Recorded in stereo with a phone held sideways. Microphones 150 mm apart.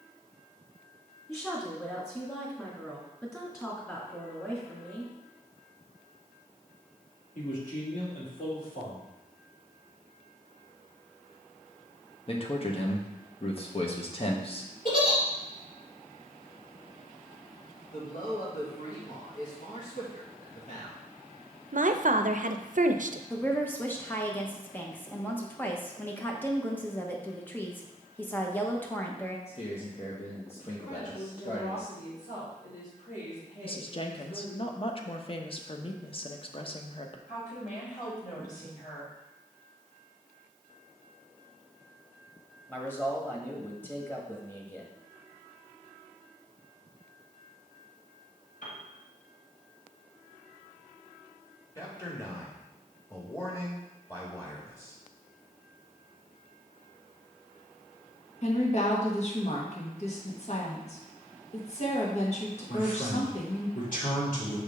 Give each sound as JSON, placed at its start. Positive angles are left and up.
{"t": 1.3, "sound": "a woman speaking", "side_deg": 15, "distance_m": 2.5}
{"t": 7.3, "sound": "a man speaking", "side_deg": 65, "distance_m": 2.0}
{"t": 12.3, "sound": "a man speaking", "side_deg": 40, "distance_m": 1.0}
{"t": 14.8, "sound": "a giggle", "side_deg": 75, "distance_m": 3.0}
{"t": 17.9, "sound": "a man speaking", "side_deg": 60, "distance_m": 1.7}
{"t": 21.7, "sound": "a woman speaking", "side_deg": -60, "distance_m": 0.5}
{"t": 23.3, "sound": "a woman speaking", "side_deg": 15, "distance_m": 1.0}
{"t": 29.5, "sound": "a man speaking", "side_deg": 45, "distance_m": 1.0}
{"t": 30.9, "sound": "a woman speaking", "side_deg": 65, "distance_m": 3.0}
{"t": 33.6, "sound": "a woman speaking", "side_deg": 35, "distance_m": 0.8}
{"t": 37.3, "sound": "a woman speaking", "side_deg": 65, "distance_m": 3.5}
{"t": 42.7, "sound": "a man speaking", "side_deg": 15, "distance_m": 1.4}
{"t": 48.6, "sound": "a piano", "side_deg": 60, "distance_m": 1.8}
{"t": 51.8, "sound": "a man speaking", "side_deg": 20, "distance_m": 1.4}
{"t": 58.4, "sound": "a woman speaking", "side_deg": 50, "distance_m": 1.5}
{"t": 62.7, "sound": "a man speaking", "side_deg": 65, "distance_m": 3.0}